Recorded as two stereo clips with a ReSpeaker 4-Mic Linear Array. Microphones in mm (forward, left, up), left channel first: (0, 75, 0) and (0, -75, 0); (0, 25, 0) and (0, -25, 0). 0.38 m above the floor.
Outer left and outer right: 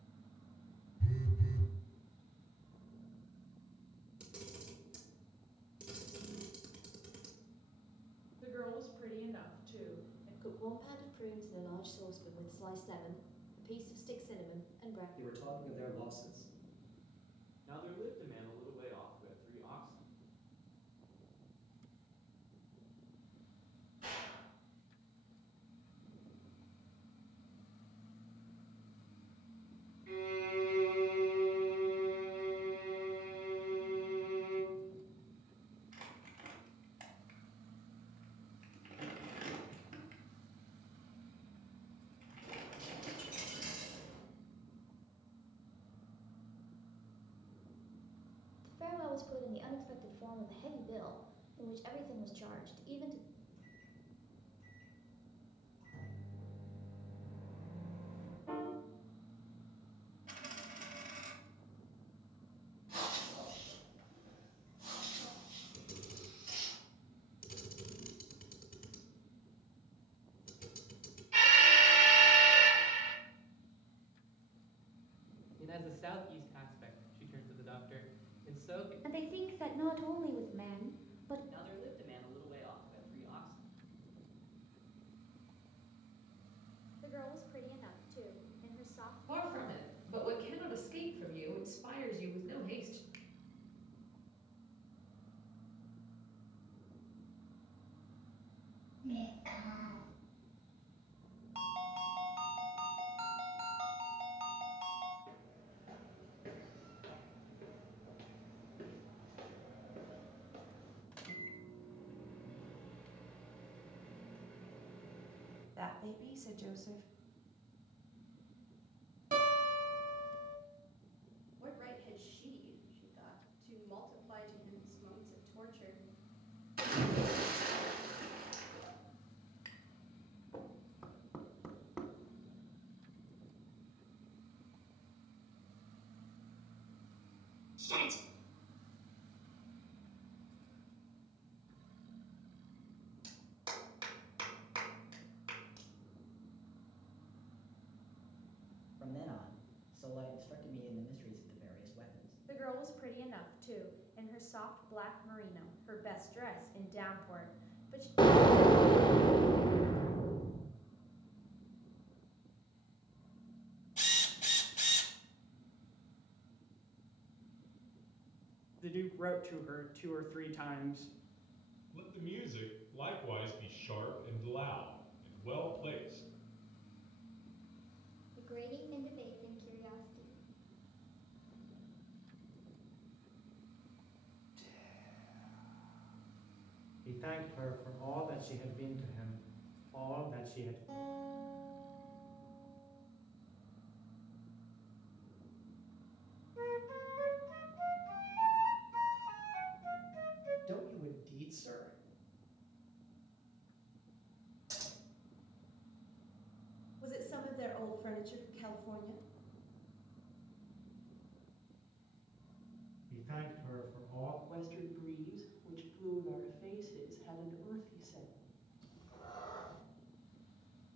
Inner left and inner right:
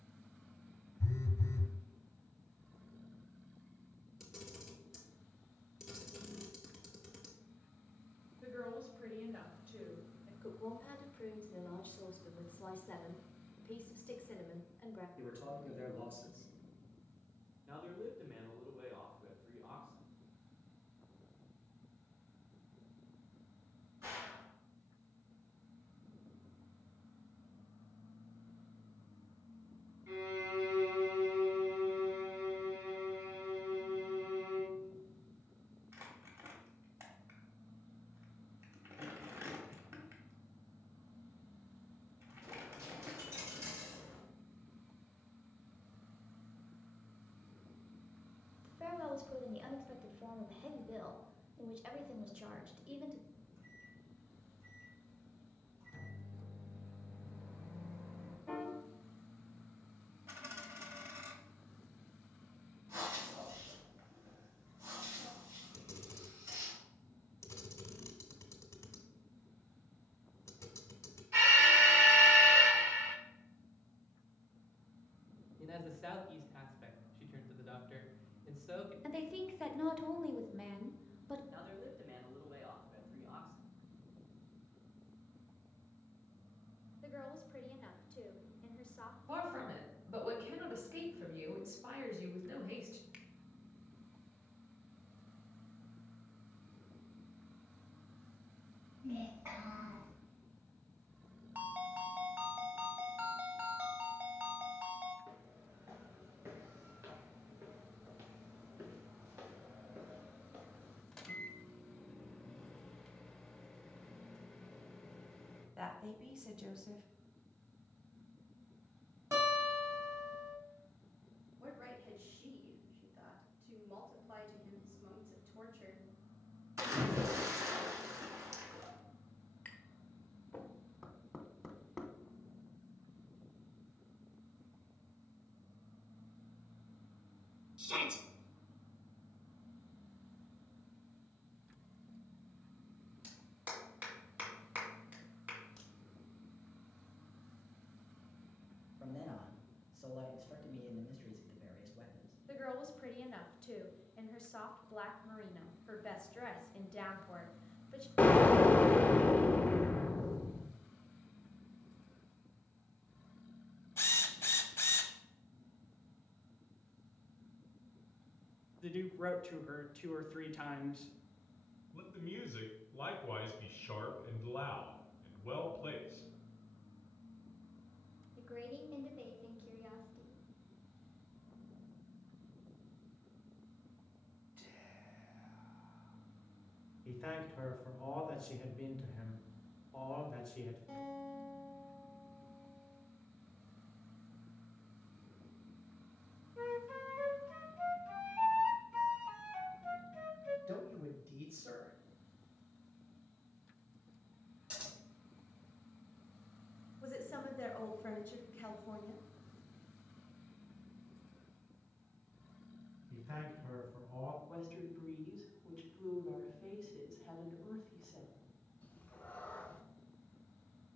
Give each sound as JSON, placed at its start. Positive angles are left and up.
{"t": 1.0, "sound": "a phone buzzing", "side_deg": 80, "distance_m": 0.9}
{"t": 4.2, "sound": "a camera shutter", "side_deg": -5, "distance_m": 1.4}
{"t": 8.4, "sound": "a woman speaking", "side_deg": -30, "distance_m": 2.0}
{"t": 10.4, "sound": "a woman speaking", "side_deg": 30, "distance_m": 1.0}
{"t": 15.2, "sound": "a man speaking", "side_deg": -40, "distance_m": 2.5}
{"t": 17.7, "sound": "a man speaking", "side_deg": -25, "distance_m": 1.1}
{"t": 24.0, "sound": "a gunshot", "side_deg": -60, "distance_m": 3.0}
{"t": 30.1, "sound": "a violin", "side_deg": -75, "distance_m": 1.9}
{"t": 35.9, "sound": "crumpling", "side_deg": -60, "distance_m": 1.3}
{"t": 42.4, "sound": "a dropped coin", "side_deg": -60, "distance_m": 2.5}
{"t": 48.6, "sound": "a woman speaking", "side_deg": -25, "distance_m": 1.2}
{"t": 53.3, "sound": "a microwave", "side_deg": -55, "distance_m": 3.5}
{"t": 58.5, "sound": "a piano", "side_deg": -10, "distance_m": 1.6}
{"t": 60.3, "sound": "a dropped coin", "side_deg": -60, "distance_m": 0.9}
{"t": 62.9, "sound": "breathing", "side_deg": -75, "distance_m": 3.5}
{"t": 65.7, "sound": "a camera shutter", "side_deg": 70, "distance_m": 0.9}
{"t": 71.3, "sound": "an alarm", "side_deg": -50, "distance_m": 3.5}
{"t": 75.6, "sound": "a man speaking", "side_deg": -5, "distance_m": 1.2}
{"t": 79.0, "sound": "a woman speaking", "side_deg": -15, "distance_m": 1.0}
{"t": 81.5, "sound": "a man speaking", "side_deg": -60, "distance_m": 1.9}
{"t": 87.0, "sound": "a woman speaking", "side_deg": 15, "distance_m": 0.8}
{"t": 89.3, "sound": "a woman speaking", "side_deg": -65, "distance_m": 2.5}
{"t": 93.1, "sound": "a finger snap", "side_deg": -20, "distance_m": 0.9}
{"t": 99.0, "sound": "a child speaking", "side_deg": -65, "distance_m": 3.0}
{"t": 101.5, "sound": "a ringtone", "side_deg": -45, "distance_m": 0.9}
{"t": 105.3, "sound": "footsteps", "side_deg": -65, "distance_m": 3.5}
{"t": 111.1, "sound": "a microwave", "side_deg": 5, "distance_m": 0.8}
{"t": 115.8, "sound": "a woman speaking", "side_deg": -20, "distance_m": 1.2}
{"t": 119.3, "sound": "a guitar", "side_deg": -65, "distance_m": 2.0}
{"t": 121.6, "sound": "a woman speaking", "side_deg": -45, "distance_m": 2.5}
{"t": 126.8, "sound": "a splash", "side_deg": -85, "distance_m": 1.4}
{"t": 129.7, "sound": "tapping", "side_deg": 25, "distance_m": 1.1}
{"t": 131.0, "sound": "knocking", "side_deg": 0, "distance_m": 0.8}
{"t": 137.8, "sound": "a shout", "side_deg": -20, "distance_m": 1.4}
{"t": 143.2, "sound": "a clap", "side_deg": -35, "distance_m": 2.5}
{"t": 145.8, "sound": "a crack", "side_deg": 5, "distance_m": 1.8}
{"t": 149.0, "sound": "a man speaking", "side_deg": -5, "distance_m": 1.4}
{"t": 152.5, "sound": "a woman speaking", "side_deg": 15, "distance_m": 0.9}
{"t": 158.2, "sound": "an explosion", "side_deg": 30, "distance_m": 0.6}
{"t": 164.0, "sound": "a drill", "side_deg": 55, "distance_m": 0.6}
{"t": 168.8, "sound": "a man speaking", "side_deg": 15, "distance_m": 0.8}
{"t": 171.9, "sound": "a man speaking", "side_deg": 40, "distance_m": 1.3}
{"t": 178.4, "sound": "a woman speaking", "side_deg": -30, "distance_m": 1.6}
{"t": 184.6, "sound": "whispering", "side_deg": -40, "distance_m": 2.5}
{"t": 187.1, "sound": "a man speaking", "side_deg": 10, "distance_m": 1.5}
{"t": 190.9, "sound": "a guitar", "side_deg": -20, "distance_m": 2.0}
{"t": 196.6, "sound": "a flute", "side_deg": -25, "distance_m": 0.8}
{"t": 200.7, "sound": "a man speaking", "side_deg": -55, "distance_m": 2.0}
{"t": 204.7, "sound": "scissors", "side_deg": -20, "distance_m": 1.8}
{"t": 207.0, "sound": "a woman speaking", "side_deg": 30, "distance_m": 0.9}
{"t": 213.1, "sound": "a man speaking", "side_deg": -70, "distance_m": 3.0}
{"t": 214.4, "sound": "a woman speaking", "side_deg": 0, "distance_m": 2.0}
{"t": 218.8, "sound": "a cat meowing", "side_deg": 30, "distance_m": 0.7}